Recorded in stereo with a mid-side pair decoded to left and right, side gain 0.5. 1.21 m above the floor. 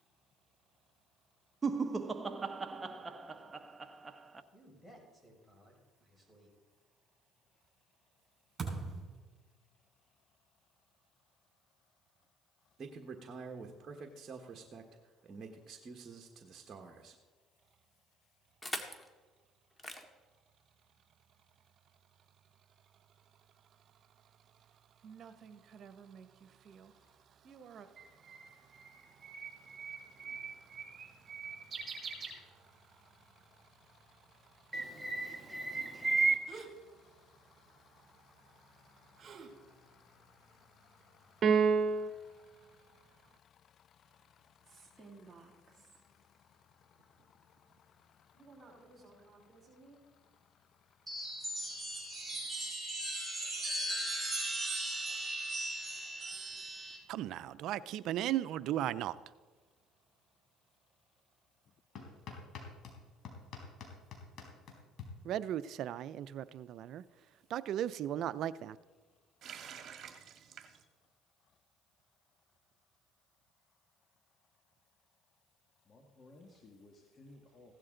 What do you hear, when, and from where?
1.6 s laughter: 25° right, 1.2 m
4.5 s a man speaking: 5° left, 5.5 m
8.6 s a thud: 30° right, 6 m
12.8 s a man speaking: 40° right, 1.5 m
18.6 s crushing: 10° left, 1.7 m
25.0 s a woman speaking: 50° right, 1.7 m
28.0 s a bird: 40° right, 6.5 m
34.7 s a bird: 15° right, 1.7 m
36.5 s a gasp: 45° right, 2.5 m
41.4 s a piano: 50° right, 0.9 m
44.6 s a woman speaking: 15° right, 2.5 m
48.3 s a woman speaking: 35° right, 4.5 m
51.1 s a chime: 10° right, 8 m
57.1 s a man speaking: 70° right, 0.5 m
62.0 s hammering: 55° left, 3.5 m
65.2 s a man speaking: 60° right, 0.5 m
69.4 s a running tap: 55° right, 1.6 m
75.8 s a man speaking: 40° left, 1.9 m